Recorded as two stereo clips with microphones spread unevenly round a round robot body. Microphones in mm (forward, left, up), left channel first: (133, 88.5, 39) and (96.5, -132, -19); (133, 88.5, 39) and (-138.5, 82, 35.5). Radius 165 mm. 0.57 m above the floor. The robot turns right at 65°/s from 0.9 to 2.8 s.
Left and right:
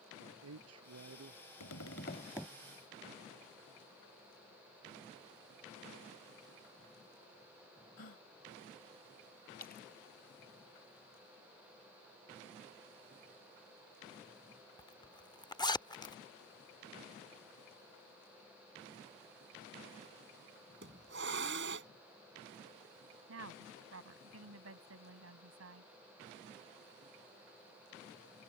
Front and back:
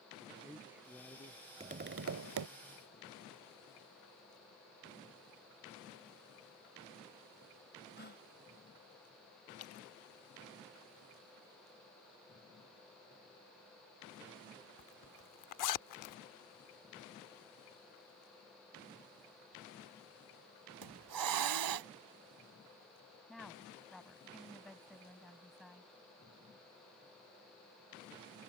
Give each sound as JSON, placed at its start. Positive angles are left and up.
{"t": 0.2, "sound": "a man speaking", "azimuth_deg": -95}
{"t": 1.6, "sound": "tapping", "azimuth_deg": 110}
{"t": 8.0, "sound": "a gasp", "azimuth_deg": 50}
{"t": 9.6, "sound": "a splash", "azimuth_deg": 30}
{"t": 14.8, "sound": "a zipper", "azimuth_deg": 5}
{"t": 20.8, "sound": "a hiss", "azimuth_deg": -160}
{"t": 23.3, "sound": "a woman speaking", "azimuth_deg": -90}